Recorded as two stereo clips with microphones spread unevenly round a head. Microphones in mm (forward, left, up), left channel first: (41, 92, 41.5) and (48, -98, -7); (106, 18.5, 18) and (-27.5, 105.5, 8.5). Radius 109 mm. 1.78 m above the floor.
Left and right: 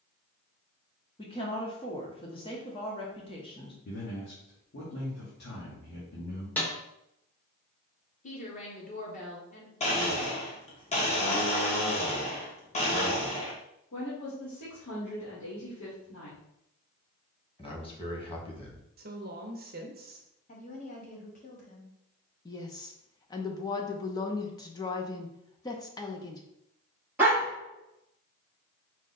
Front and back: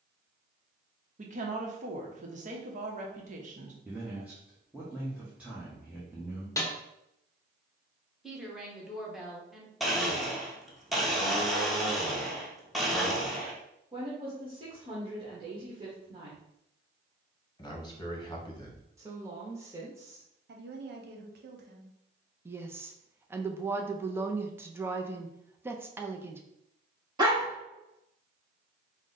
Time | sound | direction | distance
1.2 | a woman speaking | 125° left | 0.9 m
3.9 | a man speaking | 65° left | 1.2 m
6.6 | a snare drum | 30° left | 1.0 m
8.2 | a woman speaking | 55° left | 1.4 m
9.8 | a blender | 55° left | 1.2 m
13.9 | a woman speaking | 90° left | 1.3 m
17.6 | a man speaking | 30° left | 1.4 m
19.0 | a woman speaking | 140° right | 0.7 m
20.5 | a woman speaking | 140° left | 1.1 m
22.4 | a woman speaking | 75° left | 0.5 m
27.2 | a dog barking | 170° left | 1.2 m